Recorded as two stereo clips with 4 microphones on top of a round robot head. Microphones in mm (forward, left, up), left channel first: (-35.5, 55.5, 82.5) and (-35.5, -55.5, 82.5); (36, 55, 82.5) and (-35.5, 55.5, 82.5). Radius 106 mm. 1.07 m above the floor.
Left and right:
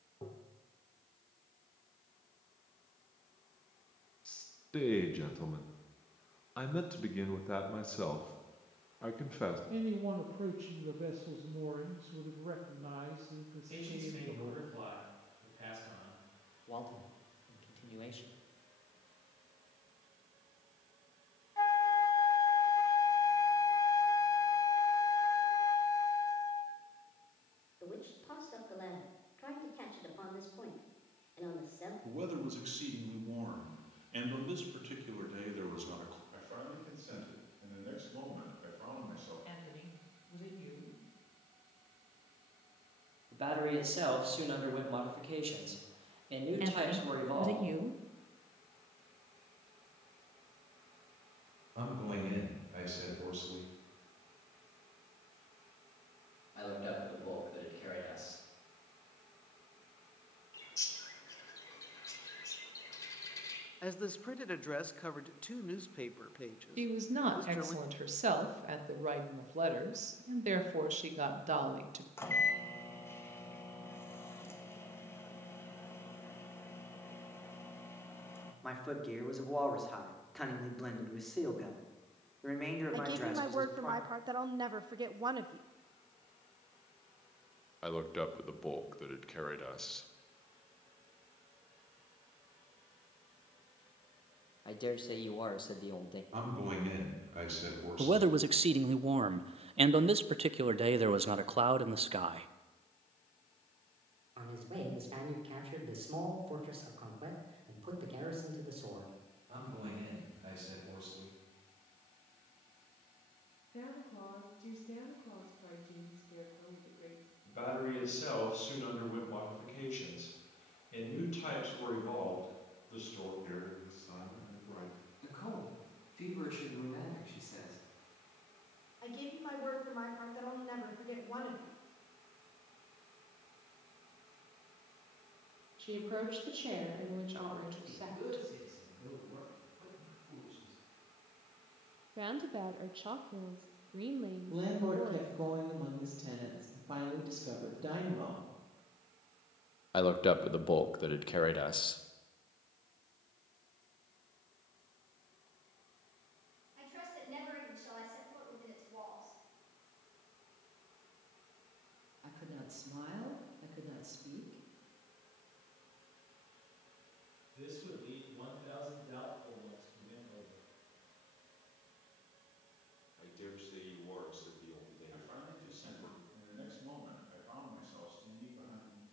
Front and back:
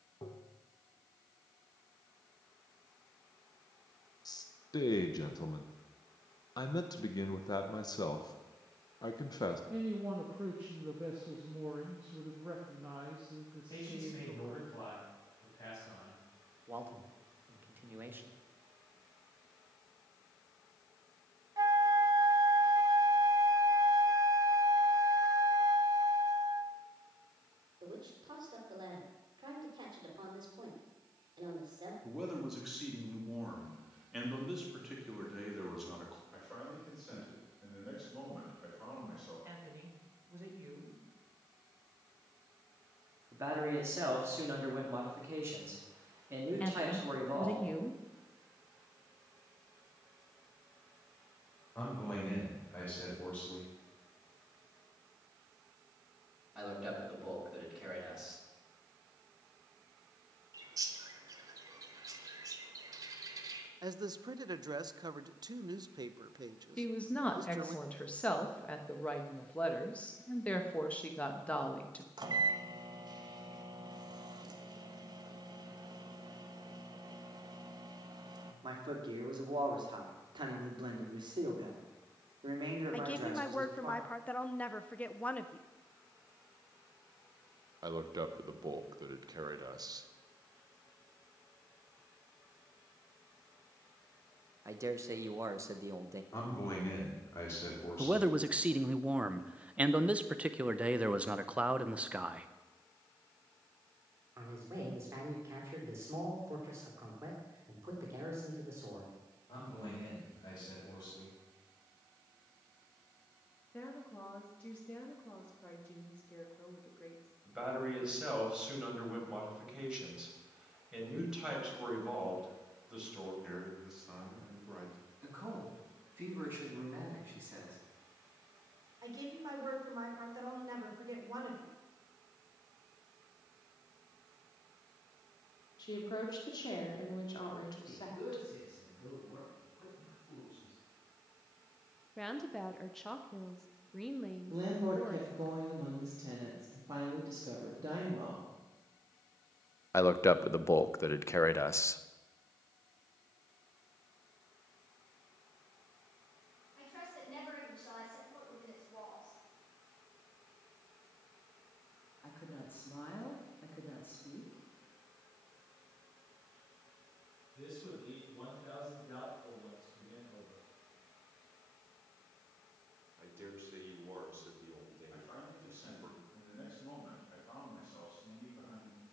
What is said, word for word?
Stay, gentlemen. I meant to begin with that myself. I confess. Welcome in continuation. The battery itself soon underwent modifications, and new types were evolved. I looked up at the bulk that had carried us. As this printed address covered two newspaper pages, She was not Miss Gerling excellent herself at the writing of letters, and therefore she got Dolly to. My footgear was of walrus hide, cunningly blended with seal gum. The remainder of I my dress was I gave you my word for my part that I'll never forget one of you. I looked up at the bulk that had carried us. I dare say you are, said the old dame. I'm going in, I said hoarsely. The weather was exceedingly warm, and on this particular day there was not a cloud in the sky. On his way, the Spaniard captured the small fortress of Conquet and put the garrison to the sword. I'm going in, I said hoarsely. Santa Claus, dear Santa Claus, cried Jimmy Scarecrow with a great... The battery itself soon underwent modifications, and new types were evolved. The store carried the sun and bright. Nicole, feverish and rheumatic, she says. I give you my word for my part that I'll never forget one of you. She approached the chair in which Aunt Rachel sat. Good citizen, good work, quit your foolishness. Round about are chalk hills, green lanes. The landlord kept going among his tenants and finally discovered Dynamo. I looked up at the bulk that had carried us. I trust that never again shall I set foot within its walls. I could not smile, I could not speak. This would leave one thousand doubtful ones to win over. I dare say you are, said the old dame. I finally consented, and the next moment I found myself standing behind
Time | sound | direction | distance
0.2 | tapping | 30° left | 1.0 m
4.2 | a man speaking | 10° left | 1.0 m
9.7 | a man speaking | 110° right | 1.1 m
13.7 | a man speaking | 60° right | 7.5 m
16.7 | a man speaking | 120° left | 2 m
21.6 | a flute | 150° left | 1.3 m
27.8 | a woman speaking | 155° left | 3.5 m
32.0 | a man speaking | 95° right | 3 m
36.3 | a man speaking | 90° right | 5 m
39.5 | a woman speaking | 125° left | 4.5 m
43.3 | a man speaking | 120° right | 2.5 m
46.6 | a woman speaking | 75° right | 1.1 m
51.8 | a man speaking | 70° right | 5 m
56.5 | a man speaking | 100° left | 8.5 m
60.5 | a bird | 150° left | 1.1 m
63.8 | a man speaking | 170° left | 0.8 m
66.8 | a woman speaking | 75° right | 1.0 m
72.2 | a microwave | 160° left | 1.6 m
78.6 | a man speaking | straight behind | 3 m
82.9 | a woman speaking | 65° right | 0.6 m
87.8 | a man speaking | 175° left | 1.2 m
94.7 | a man speaking | 135° left | 1.0 m
96.3 | a man speaking | 60° right | 3 m
98.0 | a man speaking | 110° right | 0.7 m
104.4 | a man speaking | 120° right | 3.5 m
109.5 | a man speaking | 55° right | 5.5 m
113.7 | a woman speaking | 70° left | 2 m
117.5 | a man speaking | 100° left | 5 m
123.4 | a man speaking | 95° left | 5 m
125.2 | a man speaking | 115° left | 8.5 m
129.0 | a woman speaking | 145° left | 4 m
135.8 | a woman speaking | 40° right | 2 m
137.8 | a man speaking | 70° right | 6 m
142.2 | a woman speaking | 85° right | 0.7 m
144.5 | a woman speaking | 130° right | 2.5 m
149.9 | a man speaking | 50° left | 0.7 m
156.8 | a woman speaking | 80° right | 5 m
162.2 | a woman speaking | 70° right | 2.0 m
167.6 | a man speaking | 85° right | 8.5 m
173.2 | a man speaking | 125° left | 4.5 m
175.1 | a man speaking | 65° right | 6.5 m